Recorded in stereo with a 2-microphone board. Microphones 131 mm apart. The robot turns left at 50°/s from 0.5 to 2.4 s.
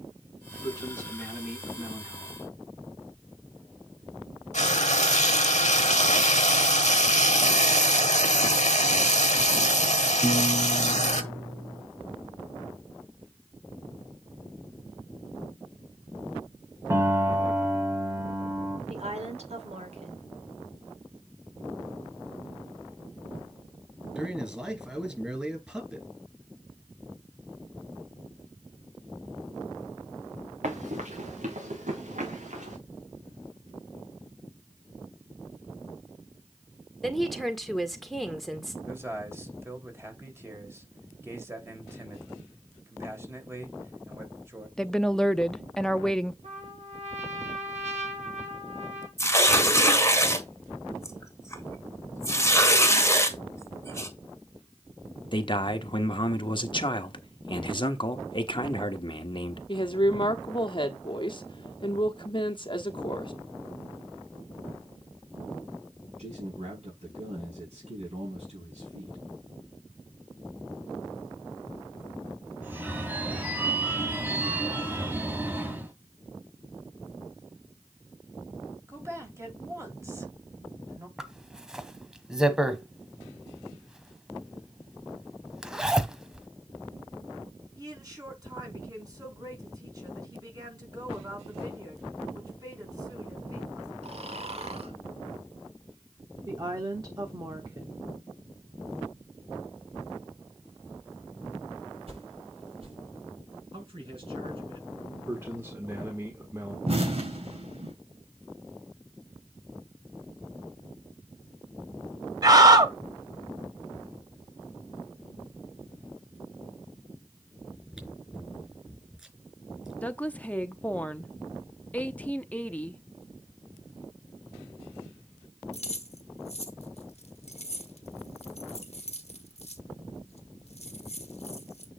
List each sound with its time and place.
0.6 s a man speaking: 35° left, 5.5 m; by 2.4 s 55° right, 5.5 m
4.5 s frying: 70° left (ahead or behind), 1.3 m
10.2 s a piano: 10° right (ahead or behind), 5 m
16.9 s a piano: 20° right (ahead or behind), 0.9 m
18.9 s a woman speaking: 65° right (ahead or behind), 2.5 m
24.1 s a man speaking: 10° right (ahead or behind), 5 m
30.6 s running footsteps: 80° right, 3 m
37.0 s a woman speaking: centre (ahead or behind), 1.7 m
38.9 s a man speaking: 20° right (ahead or behind), 3 m
44.8 s a woman speaking: 5° left (ahead or behind), 0.6 m
46.4 s a trumpet: 70° right (ahead or behind), 2.5 m
49.2 s tearing paper: 25° left (ahead or behind), 2.0 m
55.3 s a man speaking: 40° left (ahead or behind), 1.1 m
59.7 s a woman speaking: 40° left (ahead or behind), 1.3 m
66.2 s a man speaking: 60° right (ahead or behind), 5 m
72.6 s a phone ringing: 15° right (ahead or behind), 2.5 m
78.9 s a woman speaking: 25° right (ahead or behind), 3.5 m
81.2 s a zipper: 5° right (ahead or behind), 1.0 m
87.8 s a woman speaking: 30° right (ahead or behind), 5.5 m
94.0 s snoring: 55° right (ahead or behind), 1.6 m
96.5 s a woman speaking: 30° right (ahead or behind), 1.2 m
102.1 s a whoosh: 50° right (ahead or behind), 7 m
103.7 s a man speaking: 45° right (ahead or behind), 5.5 m
105.3 s a man speaking: 20° right (ahead or behind), 1.4 m
106.9 s an explosion: 55° right (ahead or behind), 3.5 m
112.4 s a scream: 30° right (ahead or behind), 2 m
117.7 s chewing: 5° right (ahead or behind), 4.5 m
120.0 s a woman speaking: 10° left (ahead or behind), 0.7 m
125.7 s keys jangling: 60° left (ahead or behind), 1.2 m